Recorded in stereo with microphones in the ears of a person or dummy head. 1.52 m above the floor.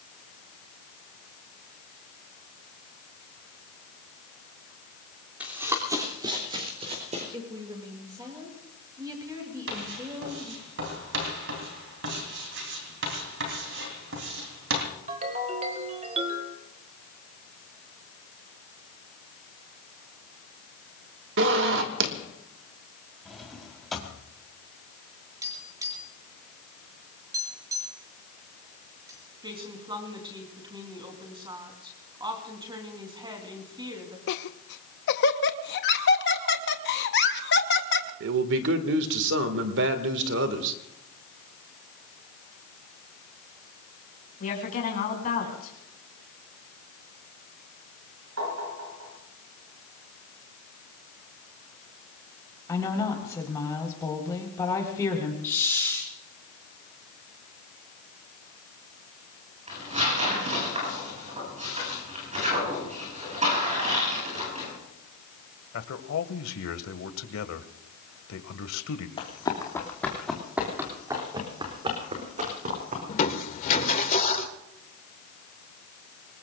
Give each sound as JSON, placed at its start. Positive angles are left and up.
{"t": 5.4, "sound": "running footsteps", "side_deg": -10, "distance_m": 3.5}
{"t": 7.3, "sound": "a woman speaking", "side_deg": -20, "distance_m": 6.0}
{"t": 9.7, "sound": "writing", "side_deg": -60, "distance_m": 3.0}
{"t": 15.1, "sound": "a ringtone", "side_deg": -40, "distance_m": 1.9}
{"t": 21.4, "sound": "a zipper", "side_deg": -55, "distance_m": 1.4}
{"t": 23.2, "sound": "a drawer", "side_deg": 0, "distance_m": 2.5}
{"t": 25.4, "sound": "tapping", "side_deg": -20, "distance_m": 4.0}
{"t": 29.4, "sound": "a woman speaking", "side_deg": -20, "distance_m": 3.0}
{"t": 34.3, "sound": "laughter", "side_deg": 55, "distance_m": 0.7}
{"t": 38.2, "sound": "a man speaking", "side_deg": -70, "distance_m": 1.6}
{"t": 44.4, "sound": "a woman speaking", "side_deg": 45, "distance_m": 5.5}
{"t": 48.4, "sound": "tapping", "side_deg": -80, "distance_m": 6.5}
{"t": 52.7, "sound": "a woman speaking", "side_deg": 15, "distance_m": 3.5}
{"t": 55.4, "sound": "a hiss", "side_deg": 10, "distance_m": 5.0}
{"t": 59.7, "sound": "tearing paper", "side_deg": -30, "distance_m": 8.5}
{"t": 65.7, "sound": "a man speaking", "side_deg": 70, "distance_m": 1.5}
{"t": 69.2, "sound": "running footsteps", "side_deg": 30, "distance_m": 3.0}
{"t": 73.1, "sound": "crushing", "side_deg": 40, "distance_m": 1.2}